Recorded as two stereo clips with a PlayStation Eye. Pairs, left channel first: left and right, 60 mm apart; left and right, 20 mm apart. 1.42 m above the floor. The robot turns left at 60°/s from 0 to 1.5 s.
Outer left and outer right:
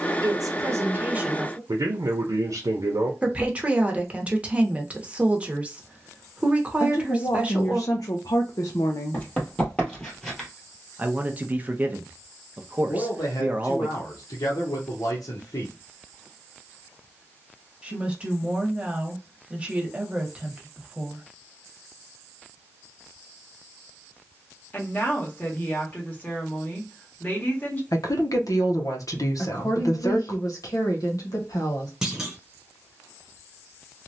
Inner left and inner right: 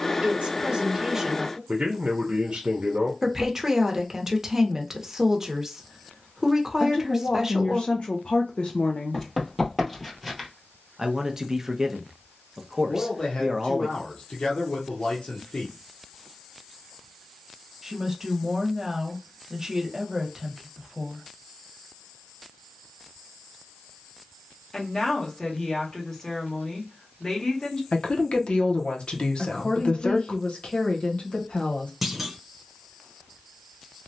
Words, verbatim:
Its presentation of... Again, it would be interesting to know. Her patriotic entertainment of soldiers who required her special... I took a walk near Central Park this morning. I wanted to be forgiven. Of course, well, they had we are two always... hours, together with the lights and feet. She must do more now than she had ever attempted before. And now, said he after the ceremony, ladies and... I couldn't get the older ones to do so. Accordingly, but the third... he was carried into the palace.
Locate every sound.
0.2 s a woman speaking: 100° right, 0.9 m; by 1.6 s 175° right, 0.9 m
1.7 s a man speaking: 75° right (ahead or behind), 0.7 m
3.2 s a woman speaking: 25° right (ahead or behind), 0.8 m
6.8 s a woman speaking: 80° left, 0.5 m
9.1 s running footsteps: 25° left (ahead or behind), 1.9 m; by 10.5 s 5° left (ahead or behind), 1.5 m
11.0 s a man speaking: 30° right (ahead or behind), 0.5 m
12.9 s a man speaking: 90° left, 0.9 m
17.8 s a woman speaking: 20° right (ahead or behind), 1.0 m
24.7 s a woman speaking: 30° left (ahead or behind), 1.5 m
27.9 s a woman speaking: 70° left (ahead or behind), 0.7 m
29.4 s a woman speaking: 70° left (ahead or behind), 1.0 m
32.0 s a clunk: 5° right (ahead or behind), 0.9 m